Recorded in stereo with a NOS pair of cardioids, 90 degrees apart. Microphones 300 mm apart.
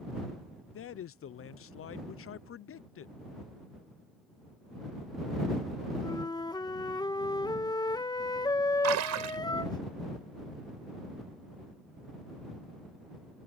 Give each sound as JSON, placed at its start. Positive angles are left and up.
{"t": 0.7, "sound": "a man speaking", "azimuth_deg": 45}
{"t": 6.0, "sound": "a flute", "azimuth_deg": 15}
{"t": 8.8, "sound": "a splash", "azimuth_deg": -70}